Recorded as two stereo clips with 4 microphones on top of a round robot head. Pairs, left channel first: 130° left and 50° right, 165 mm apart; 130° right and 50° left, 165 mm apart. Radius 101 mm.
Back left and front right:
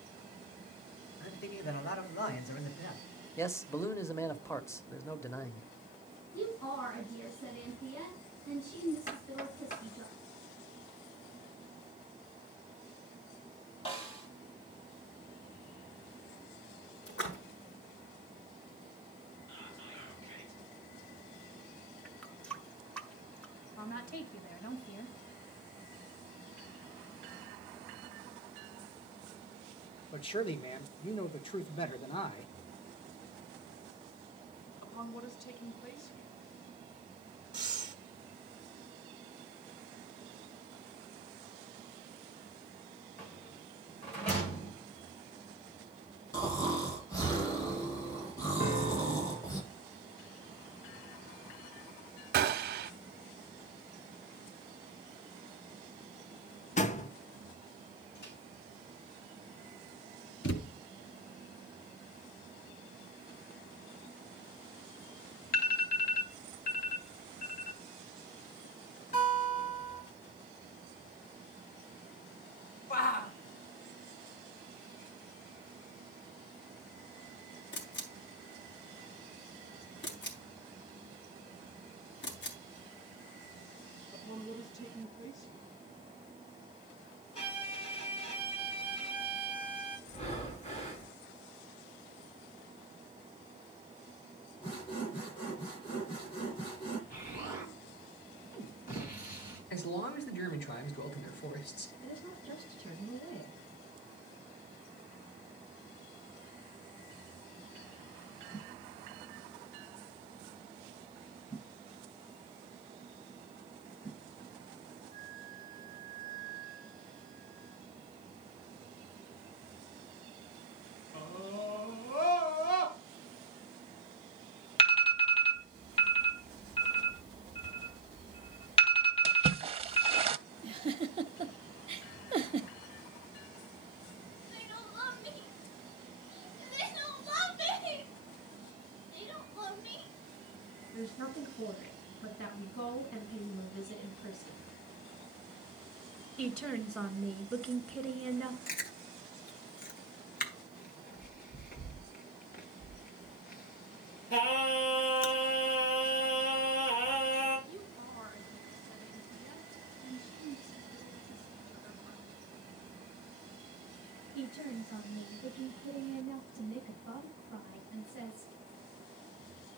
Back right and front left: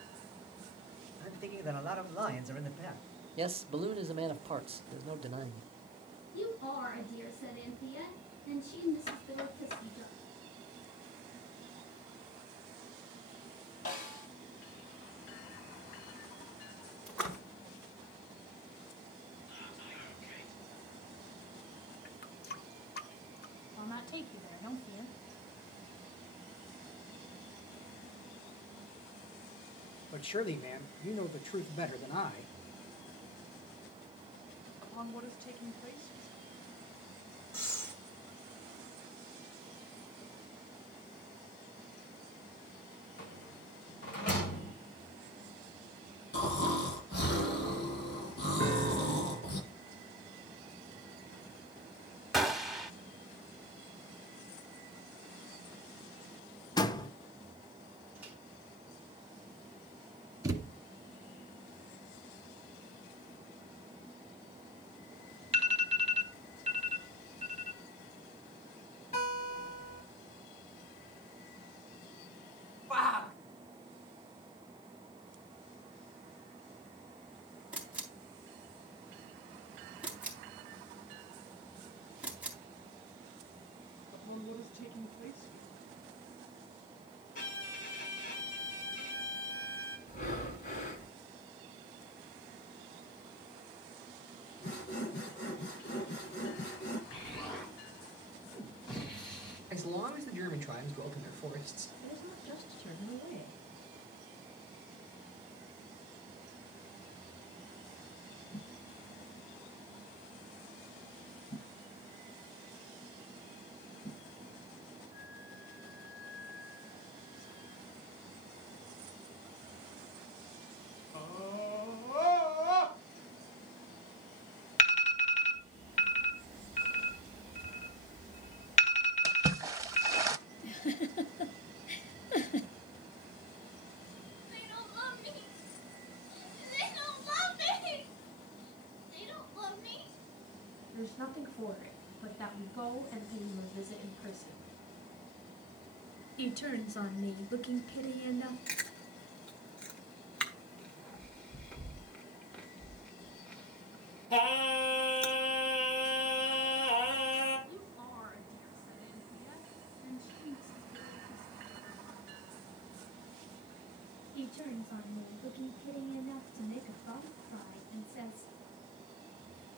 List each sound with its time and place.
1.2 s a man speaking: 120° left, 2.5 m; by 3.0 s 140° left, 3 m
3.4 s a man speaking: 70° left, 1.1 m
6.3 s a woman speaking: 160° right, 5 m
9.1 s knocking: 175° left, 8 m
13.8 s a snare drum: 175° right, 3 m
17.1 s a splash: 145° left, 4.5 m
19.5 s whispering: 160° right, 6.5 m
22.1 s a running tap: 145° right, 1.4 m
23.8 s a woman speaking: 165° left, 3.5 m
30.1 s a man speaking: straight behind, 1.1 m
34.8 s a woman speaking: 145° left, 3.5 m
37.5 s breathing: 70° right, 1.5 m
43.2 s a rattle: 170° right, 8.5 m
46.3 s snoring: 160° right, 7 m
48.6 s a piano: 90° left, 2.5 m
52.3 s a gunshot: 40° right, 1.0 m
56.8 s a door slam: 165° left, 0.8 m
58.1 s a microwave: 130° left, 3 m
60.4 s a thud: 120° left, 1.6 m
65.5 s an alarm: 100° left, 3.5 m
69.1 s a guitar: straight behind, 9 m
72.9 s a shout: 145° left, 2 m
77.7 s a camera shutter: 130° left, 3.5 m
84.1 s a woman speaking: 160° right, 9 m
87.3 s a violin: 170° right, 4.5 m
90.1 s breathing: 175° right, 2.5 m
94.6 s sawing: 165° right, 9 m
97.1 s an explosion: 165° left, 4 m
99.7 s a man speaking: 125° left, 3 m
102.0 s a woman speaking: 165° right, 7 m
108.5 s a whoosh: 170° right, 7 m
115.1 s a flute: 175° right, 6.5 m
121.1 s a scream: 160° left, 4 m
124.8 s an alarm: 175° right, 2 m
129.2 s a splash: 15° right, 0.9 m
130.6 s a giggle: 100° right, 0.9 m
134.5 s crying: 160° right, 8.5 m
140.9 s a woman speaking: 155° left, 5.5 m
146.4 s a woman speaking: 145° right, 3 m
148.7 s chewing: 145° left, 1.8 m
154.3 s singing: 170° left, 4.5 m
157.7 s a woman speaking: 165° left, 5.5 m
164.3 s a woman speaking: 170° right, 8 m